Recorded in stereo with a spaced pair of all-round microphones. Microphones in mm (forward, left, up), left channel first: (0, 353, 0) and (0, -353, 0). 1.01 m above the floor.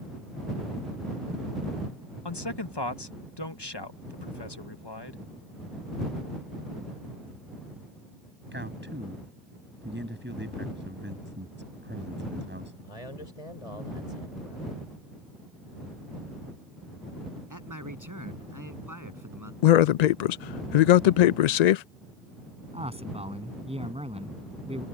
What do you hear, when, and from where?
2.2 s a man speaking: 35° left (ahead or behind)
8.5 s a man speaking: 15° right (ahead or behind)
12.8 s a man speaking: 60° left (ahead or behind)
17.5 s a man speaking: 25° right (ahead or behind)
19.6 s a man speaking: 75° left (ahead or behind)
22.7 s a man speaking: 10° right (ahead or behind)